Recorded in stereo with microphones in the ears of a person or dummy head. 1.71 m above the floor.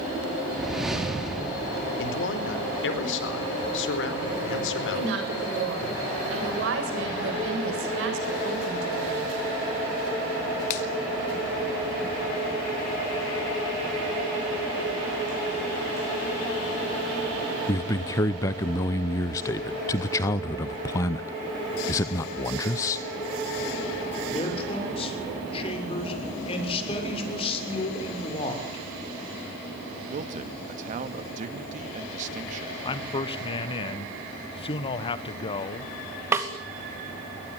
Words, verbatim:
Entwined on every side, surrounding and surmounting. Not before. And the wise man who had been his master opened. We've been carried back a million years, David, to the childhood of a planet. Is it not wondrous? Their trunks, chambers, and studies were sealed and locked. Wilton, a town of dignity and distinction. I'm first man in. Soon I'll have to go.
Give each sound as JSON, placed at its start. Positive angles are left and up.
{"t": 0.5, "sound": "a whoosh", "side_deg": -5, "distance_m": 4.0}
{"t": 2.0, "sound": "a man speaking", "side_deg": 75, "distance_m": 4.5}
{"t": 4.9, "sound": "a woman speaking", "side_deg": -85, "distance_m": 7.5}
{"t": 10.7, "sound": "a finger snap", "side_deg": 35, "distance_m": 1.0}
{"t": 17.7, "sound": "a man speaking", "side_deg": 10, "distance_m": 0.6}
{"t": 24.3, "sound": "a man speaking", "side_deg": 30, "distance_m": 6.5}
{"t": 30.1, "sound": "a man speaking", "side_deg": -50, "distance_m": 2.0}
{"t": 32.9, "sound": "a man speaking", "side_deg": 25, "distance_m": 1.4}
{"t": 36.3, "sound": "a snare drum", "side_deg": -15, "distance_m": 2.5}